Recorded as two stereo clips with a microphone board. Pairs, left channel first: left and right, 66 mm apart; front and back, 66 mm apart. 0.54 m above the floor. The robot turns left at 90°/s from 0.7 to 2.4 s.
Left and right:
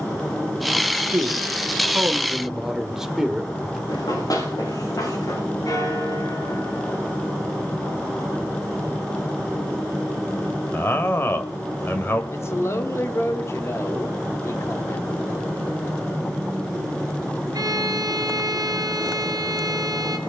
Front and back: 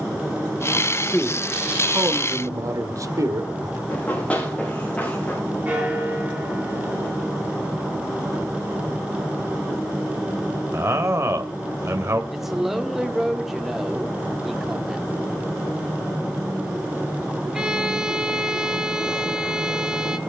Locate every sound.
1.1 s a man speaking: 55° right, 1.5 m; by 3.8 s 170° right, 1.5 m
3.9 s running footsteps: 75° left, 9 m; by 5.4 s 70° left, 7 m
5.7 s a bell: 110° left, 8.5 m
10.7 s a man speaking: 140° left, 2 m
12.3 s a man speaking: 100° left, 1.3 m
17.5 s a violin: 100° right, 1.8 m